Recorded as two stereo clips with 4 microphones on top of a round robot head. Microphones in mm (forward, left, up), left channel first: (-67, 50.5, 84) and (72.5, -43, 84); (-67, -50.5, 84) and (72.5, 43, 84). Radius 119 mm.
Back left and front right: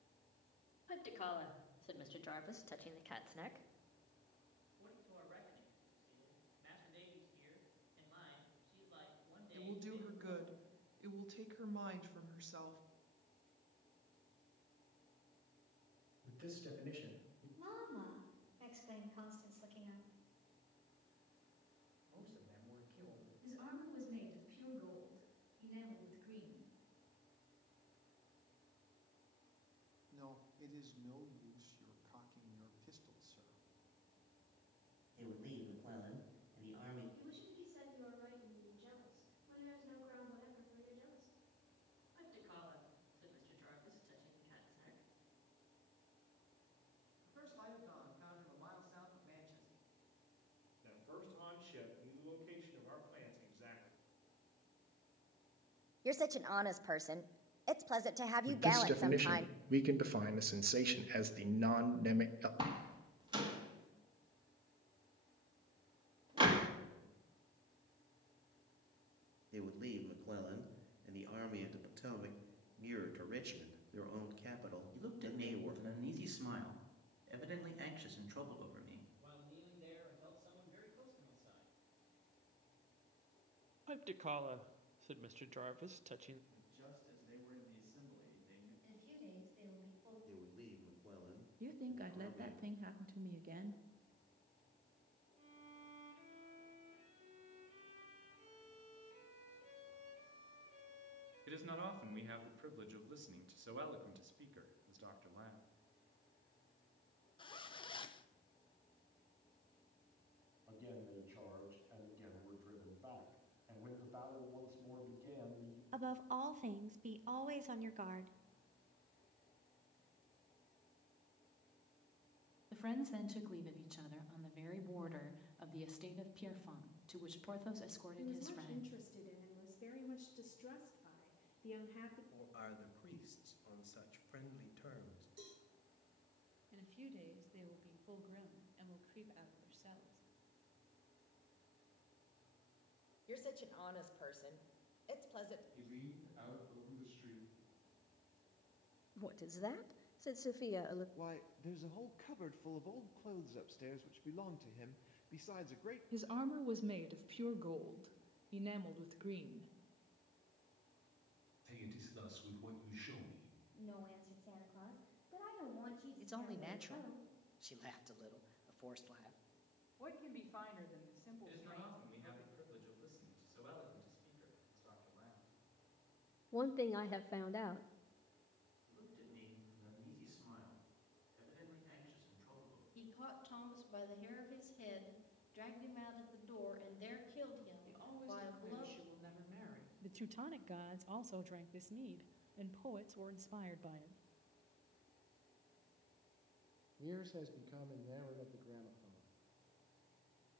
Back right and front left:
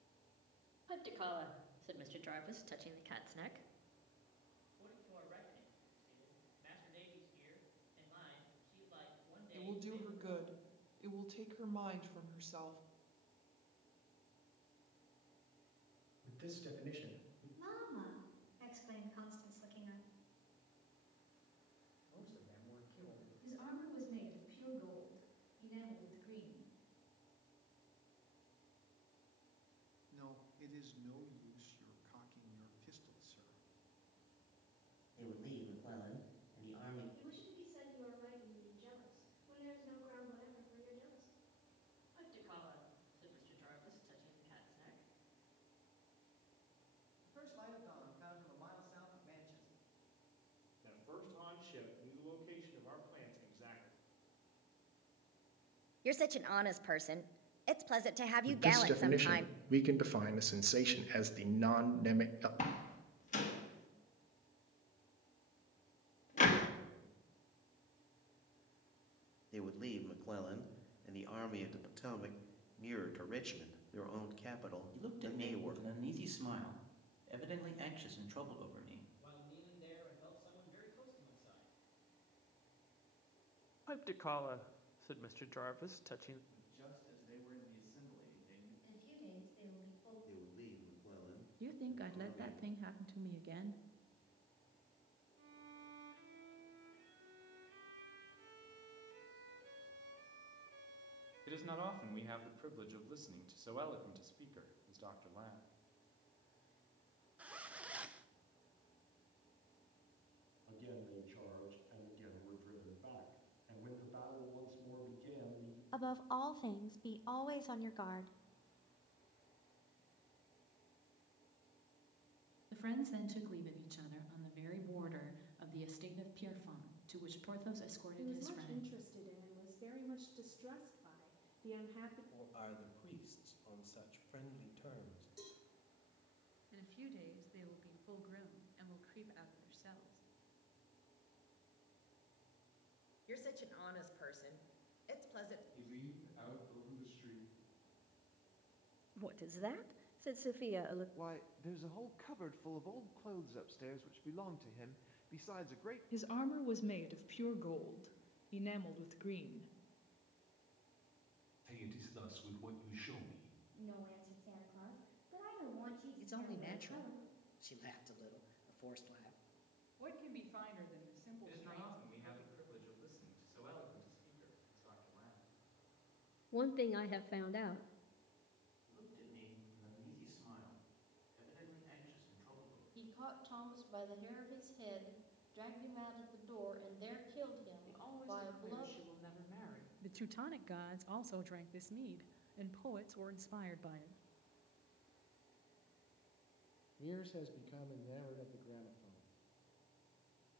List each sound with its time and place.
0.9 s a woman speaking: 100° left, 2.5 m; by 3.7 s 35° left, 1.2 m
4.8 s a man speaking: 10° right, 5.5 m
9.5 s a woman speaking: 25° right, 1.4 m
16.2 s a man speaking: 5° left, 4.5 m
17.6 s a woman speaking: 25° left, 5 m
22.1 s a man speaking: 75° right, 4.5 m
23.4 s a woman speaking: 80° right, 7 m
30.1 s a man speaking: 35° left, 1.5 m
35.2 s a man speaking: 80° right, 6 m
37.1 s a woman speaking: 35° right, 5 m
42.1 s a woman speaking: 35° right, 7 m
47.2 s a man speaking: 45° right, 8.5 m
50.8 s a man speaking: 35° right, 4 m
56.0 s a woman speaking: 35° left, 0.6 m
58.5 s a man speaking: straight ahead, 1.0 m
62.6 s a door slam: 100° right, 1.7 m
69.5 s a man speaking: 60° right, 1.8 m
74.9 s a man speaking: 20° right, 2 m
79.2 s a man speaking: 85° right, 6 m
83.9 s a woman speaking: 75° right, 0.7 m
86.5 s a man speaking: 70° right, 7 m
88.8 s a woman speaking: 85° right, 5.5 m
90.3 s a man speaking: 95° right, 2.5 m
91.6 s a woman speaking: 5° left, 1.0 m
95.4 s a violin: 20° left, 2.5 m
101.5 s a man speaking: 35° right, 1.6 m
107.4 s a zipper: 110° left, 0.8 m
110.7 s a man speaking: 40° left, 6 m
115.9 s a woman speaking: 80° right, 0.8 m
122.7 s a woman speaking: 50° left, 1.8 m
128.2 s a woman speaking: 100° left, 1.6 m
132.3 s a man speaking: 155° left, 1.7 m
135.4 s a cowbell: 55° right, 9 m
136.7 s a woman speaking: 20° left, 1.4 m
143.3 s a woman speaking: 155° right, 1.4 m
145.7 s a man speaking: 90° right, 6 m
149.2 s a woman speaking: 100° left, 0.7 m
151.2 s a man speaking: 135° left, 0.7 m
156.1 s a woman speaking: 95° right, 0.9 m
161.7 s a man speaking: 50° right, 3.5 m
163.7 s a woman speaking: 75° left, 2.5 m
166.2 s a man speaking: 120° right, 1.3 m
170.0 s a woman speaking: 70° left, 3 m
171.4 s a man speaking: 50° right, 9.5 m
176.5 s a woman speaking: 145° right, 0.5 m
178.9 s a man speaking: 45° right, 9.5 m
182.9 s a woman speaking: 100° left, 3 m
187.9 s a woman speaking: 70° right, 3 m
190.0 s a woman speaking: 10° left, 0.7 m
197.0 s a man speaking: 95° right, 1.2 m